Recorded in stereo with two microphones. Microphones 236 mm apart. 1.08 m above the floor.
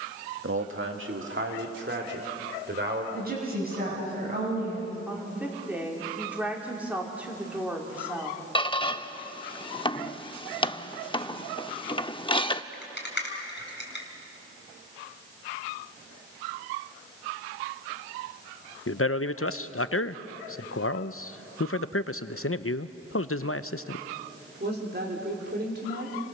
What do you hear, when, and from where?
0.4 s a man speaking: 60° right (ahead or behind), 1.7 m; by 3.0 s 45° right (ahead or behind), 4.5 m
3.1 s a woman speaking: 40° right (ahead or behind), 9 m
5.1 s a woman speaking: 5° right (ahead or behind), 3 m
8.6 s a squeak: 20° left (ahead or behind), 0.7 m
12.7 s a rattle: 50° left (ahead or behind), 3 m
18.9 s a man speaking: 60° left (ahead or behind), 0.7 m
24.6 s a woman speaking: 45° right (ahead or behind), 4 m